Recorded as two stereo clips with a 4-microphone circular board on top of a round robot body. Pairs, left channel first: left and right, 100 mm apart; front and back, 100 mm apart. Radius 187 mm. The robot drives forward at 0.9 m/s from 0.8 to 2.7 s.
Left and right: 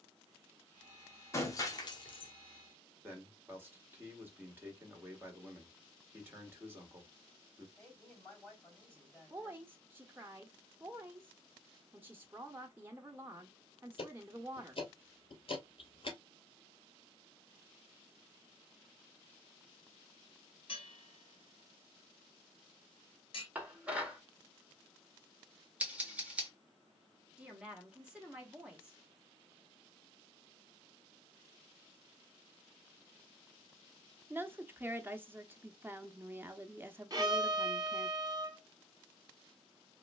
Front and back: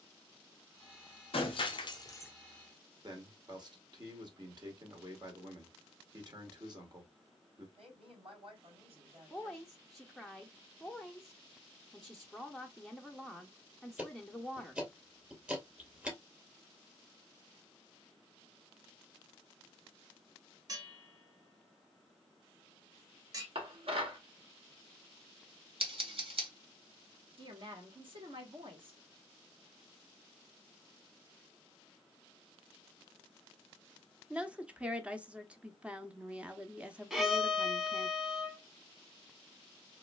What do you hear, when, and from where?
1.3 s breaking glass: 30° left, 1.3 m; by 2.3 s 70° left, 0.7 m
3.0 s a man speaking: 150° right, 1.8 m
7.8 s a woman speaking: 165° left, 3 m
9.3 s a woman speaking: 85° right, 1.0 m
14.0 s ticking: 105° left, 2 m
20.7 s a bell: 125° left, 1.7 m
23.6 s dishes clattering: 165° right, 1.4 m
25.8 s scissors: 165° right, 1.6 m
27.4 s a woman speaking: 170° right, 1.8 m
34.3 s a woman speaking: 120° right, 0.9 m
37.1 s a violin: 100° right, 1.4 m